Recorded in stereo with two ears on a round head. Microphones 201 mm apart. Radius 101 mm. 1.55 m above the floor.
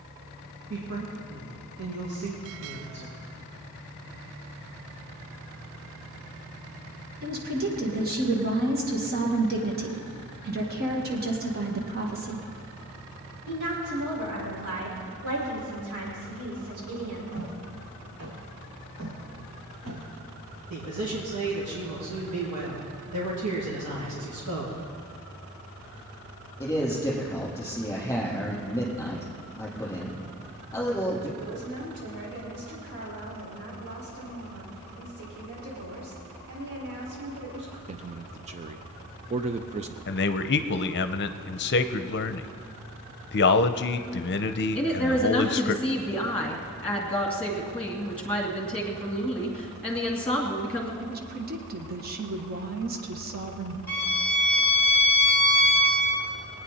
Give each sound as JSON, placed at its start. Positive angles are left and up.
{"t": 0.7, "sound": "a woman speaking", "side_deg": -75, "distance_m": 2.0}
{"t": 7.2, "sound": "a woman speaking", "side_deg": -45, "distance_m": 2.0}
{"t": 13.5, "sound": "a woman speaking", "side_deg": -80, "distance_m": 5.0}
{"t": 17.3, "sound": "footsteps", "side_deg": -55, "distance_m": 6.0}
{"t": 20.7, "sound": "a man speaking", "side_deg": -75, "distance_m": 2.5}
{"t": 26.6, "sound": "a man speaking", "side_deg": 10, "distance_m": 4.0}
{"t": 31.4, "sound": "a woman speaking", "side_deg": -55, "distance_m": 5.5}
{"t": 37.9, "sound": "a man speaking", "side_deg": -30, "distance_m": 0.6}
{"t": 40.1, "sound": "a man speaking", "side_deg": 50, "distance_m": 0.6}
{"t": 44.8, "sound": "a woman speaking", "side_deg": 5, "distance_m": 2.5}
{"t": 51.0, "sound": "a woman speaking", "side_deg": -45, "distance_m": 1.2}
{"t": 53.9, "sound": "a violin", "side_deg": 10, "distance_m": 1.5}